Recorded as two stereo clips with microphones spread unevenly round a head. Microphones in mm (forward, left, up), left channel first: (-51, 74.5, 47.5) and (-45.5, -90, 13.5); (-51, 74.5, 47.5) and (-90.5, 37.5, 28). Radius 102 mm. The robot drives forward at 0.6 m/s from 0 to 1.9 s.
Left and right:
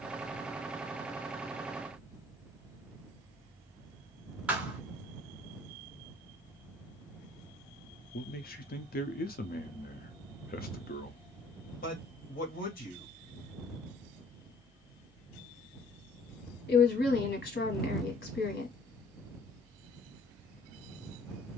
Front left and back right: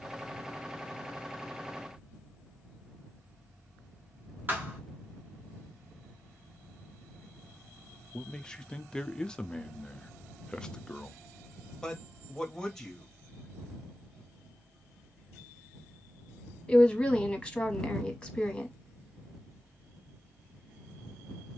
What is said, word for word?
What makes you think there is a man there? Asked the girl. But what would you? It was really an extraordinary experience.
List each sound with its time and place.
4.5 s a thud: 170° left, 0.9 m
8.1 s a man speaking: 130° left, 0.5 m
11.8 s a man speaking: 130° left, 1.3 m
16.7 s a woman speaking: 120° left, 1.3 m